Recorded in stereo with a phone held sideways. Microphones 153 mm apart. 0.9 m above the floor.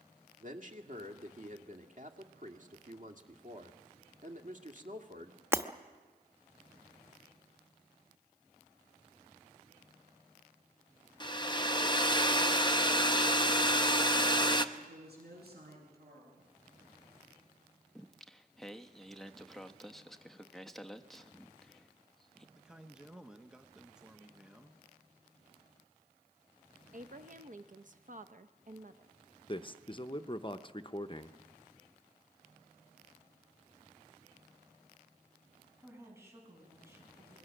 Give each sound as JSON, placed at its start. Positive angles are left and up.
{"t": 0.4, "sound": "a man speaking", "side_deg": -55, "distance_m": 1.8}
{"t": 5.5, "sound": "breaking glass", "side_deg": -15, "distance_m": 0.8}
{"t": 11.2, "sound": "a hair dryer", "side_deg": 25, "distance_m": 0.8}
{"t": 14.8, "sound": "a woman speaking", "side_deg": -80, "distance_m": 10.0}
{"t": 17.9, "sound": "singing", "side_deg": 0, "distance_m": 0.9}
{"t": 22.6, "sound": "a man speaking", "side_deg": -5, "distance_m": 1.0}
{"t": 26.9, "sound": "a woman speaking", "side_deg": -55, "distance_m": 0.8}
{"t": 29.5, "sound": "a man speaking", "side_deg": 30, "distance_m": 0.8}
{"t": 35.8, "sound": "a woman speaking", "side_deg": -15, "distance_m": 7.0}